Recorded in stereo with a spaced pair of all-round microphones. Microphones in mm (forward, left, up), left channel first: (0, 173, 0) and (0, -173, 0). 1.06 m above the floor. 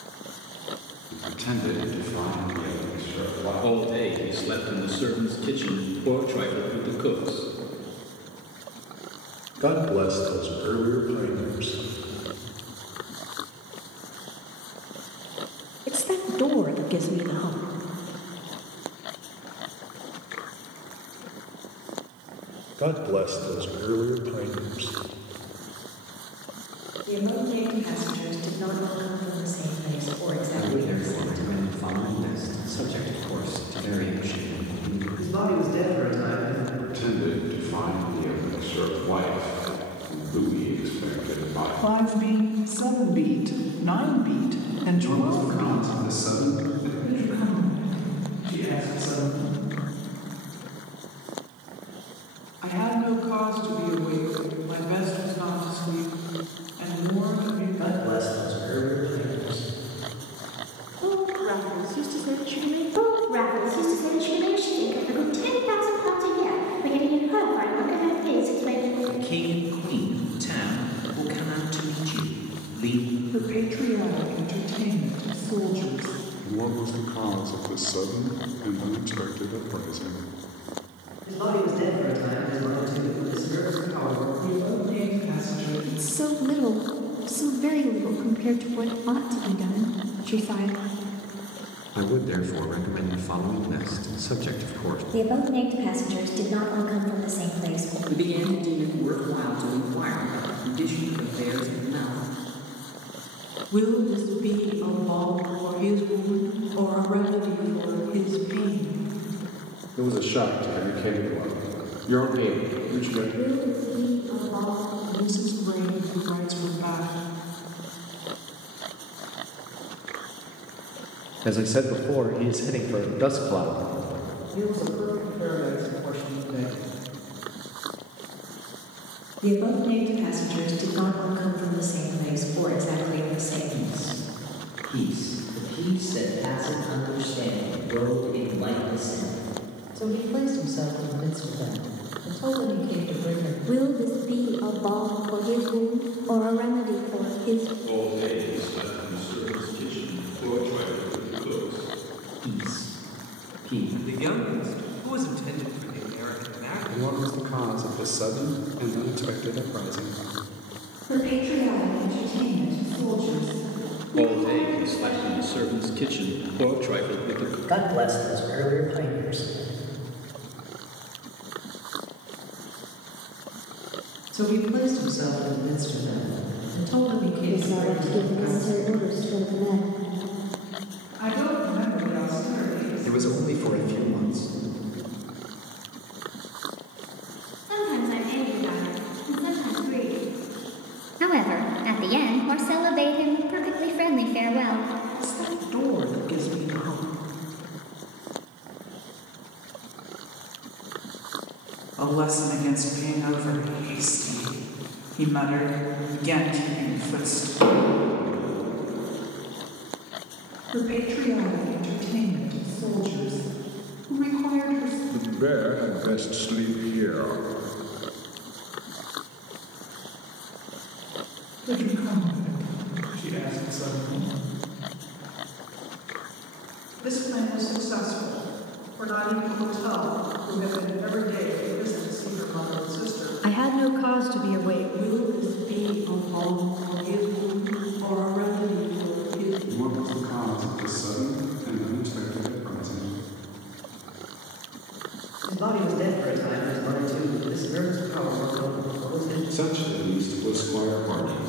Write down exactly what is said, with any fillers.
Pretended to find the All day he slept in the servants' kitchen or trifled with the cooks. God bless those earlier pioneers. It's that door that gives me the hump. God bless those earlier pioneers. The above-named passengers did not all come from the same place or exactly the same time. The following list, subject, of course, to variation. His body was dead for a time. Pretended to find the elixir wife, Louis expected by five beat, seven beat, nine beat, and twelve beat. On the sun. She asked seven. I had no cause to be awake. My best was not to sleep. And more of you. God bless those earlier pioneers. Oh, Raffles used to say that she made. Oh, Raffles used to say that she made she could earn ten thousand pounds a year by getting in her fine look at her face explaining. King, Queen, Town, will come out to meet you. Leave. Her patriotic entertainment of soldiers. What was the cause of this sudden and unexpected uprising? His body was dead for a time, his mind too. His spirits were powerful. The above-named passenger. It's so little, so very little compared to what ought to be done, she sighed. I would therefore recommend the following list, subject, of course. The above-named passengers did not all come from the same place. We began to deem it worthwhile to inquire about the condition of affairs in the mouth. Will this be a balm for his wound, or a remedy for his pain? It was a shock to every candidate. Your own game. Which way? Missus Brain, who writes from back. As I said before, he is heading for a dust cloud. He was a perfect paradise portion of the day. The above-named passengers did not all come from the same place or exactly the same place. Peace. The peace that passeth understanding rode in light descent. So he placed himself in the midst of them, and told them he came to bring them. Will this be a balm for his wound, or a remedy for his... All day he slept in the servants' kitchen, or trifled with the cooks. Peace. Peace. The youngest, who was intended for the American American. And what was the cause of this sudden and unexpected uprising? For patriotic entertainment, soldiers. All day he slept in the servants' kitchen, or trifled with the cooks. God bless those earlier pioneers. So he placed himself in the midst of them, and told them he came to give necessary orders to the men. I don't remember what austerity is. It was only for a few months. Sometimes I'm angry about it, and sometimes grieved. However, at the end, Marcella bade him a perfectly friendly farewell. It's that door that gives me the hope. A lesson against being over hasty, he muttered, again keeping footsteps. Her patriotic entertainment of soldiers who required her... The bear had best sleep here. Did you come? She asked suddenly. This plan was successful, for not even the hotel, who had been every day to visit to see her mother and sister. I had no cause to be awake. Will this be a balm for his wound, or a remedy for his... What was the cause of this sudden and unexpected uprising? His body was dead for a time, his mother too. This nervous power was him. Such, at least, was Squire Barney,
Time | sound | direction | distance
1.1 | a man speaking | 65° left (ahead or behind) | 1.0 m
3.6 | a man speaking | 35° left (ahead or behind) | 1.1 m
9.6 | a man speaking | 20° right (ahead or behind) | 1.4 m
15.9 | a woman speaking | 20° left (ahead or behind) | 0.6 m
22.8 | a man speaking | 25° right (ahead or behind) | 0.5 m
27.1 | a woman speaking | 90° left | 2 m
30.6 | a man speaking | 60° left (ahead or behind) | 1.8 m
35.2 | a man speaking | 70° left (ahead or behind) | 3 m
36.6 | a man speaking | 55° left (ahead or behind) | 0.9 m
41.8 | a woman speaking | 80° left | 1.0 m
45.0 | a man speaking | 65° left (ahead or behind) | 1.3 m
47.0 | a woman speaking | 45° left (ahead or behind) | 2 m
52.6 | a woman speaking | 70° left (ahead or behind) | 1.5 m
57.8 | a man speaking | 65° left (ahead or behind) | 2.5 m
61.0 | a woman speaking | 45° right (ahead or behind) | 0.8 m
62.9 | a woman speaking | 35° left (ahead or behind) | 2 m
69.1 | a man speaking | 30° left (ahead or behind) | 1.1 m
73.3 | a woman speaking | 25° left (ahead or behind) | 1.3 m
76.4 | a man speaking | 25° left (ahead or behind) | 0.6 m
81.2 | a man speaking | 80° left | 3.5 m
84.4 | a woman speaking | 80° left | 2.5 m
85.9 | a woman speaking | centre (ahead or behind) | 0.9 m
92.0 | a man speaking | 55° left (ahead or behind) | 0.7 m
95.1 | a woman speaking | 20° right (ahead or behind) | 1.5 m
98.1 | a man speaking | 35° right (ahead or behind) | 1.3 m
103.7 | a woman speaking | 60° left (ahead or behind) | 1.4 m
110.0 | a man speaking | 15° left (ahead or behind) | 1.3 m
113.3 | a woman speaking | 50° left (ahead or behind) | 1.5 m
115.1 | a woman speaking | 75° left (ahead or behind) | 1.2 m
121.5 | a man speaking | centre (ahead or behind) | 0.5 m
124.5 | a man speaking | 20° left (ahead or behind) | 1.2 m
129.4 | a woman speaking | 65° left (ahead or behind) | 1.8 m
133.7 | a man speaking | 30° left (ahead or behind) | 2.0 m
139.9 | a woman speaking | 15° left (ahead or behind) | 2.5 m
143.7 | a woman speaking | 10° left (ahead or behind) | 1.0 m
147.8 | a man speaking | 80° left | 2.5 m
152.4 | a man speaking | 20° left (ahead or behind) | 1.6 m
153.9 | a man speaking | 60° left (ahead or behind) | 1.1 m
156.9 | a man speaking | 20° right (ahead or behind) | 0.7 m
161.1 | a woman speaking | 65° left (ahead or behind) | 2.5 m
164.2 | a man speaking | 30° right (ahead or behind) | 0.7 m
167.7 | a man speaking | 5° right (ahead or behind) | 1.8 m
174.3 | a woman speaking | 65° left (ahead or behind) | 2.0 m
177.5 | a woman speaking | 15° left (ahead or behind) | 0.8 m
181.2 | a woman speaking | 50° left (ahead or behind) | 2.5 m
183.0 | a man speaking | 70° left (ahead or behind) | 1.3 m
187.7 | a woman speaking | 65° left (ahead or behind) | 1.8 m
191.2 | a woman speaking | 30° right (ahead or behind) | 0.6 m
195.1 | a woman speaking | 55° left (ahead or behind) | 1.1 m
202.0 | a woman speaking | 50° left (ahead or behind) | 1.7 m
207.6 | an explosion | 55° left (ahead or behind) | 1.3 m
210.7 | a woman speaking | 30° left (ahead or behind) | 2 m
215.1 | a man speaking | 50° right (ahead or behind) | 0.6 m
221.6 | a woman speaking | 5° right (ahead or behind) | 3 m
227.0 | a woman speaking | 55° left (ahead or behind) | 2.5 m
233.4 | a woman speaking | 50° left (ahead or behind) | 0.7 m
235.0 | a woman speaking | 65° left (ahead or behind) | 1.8 m
239.7 | a man speaking | 5° right (ahead or behind) | 2.5 m
245.5 | a man speaking | 30° left (ahead or behind) | 2.5 m
249.5 | a man speaking | 30° left (ahead or behind) | 2.0 m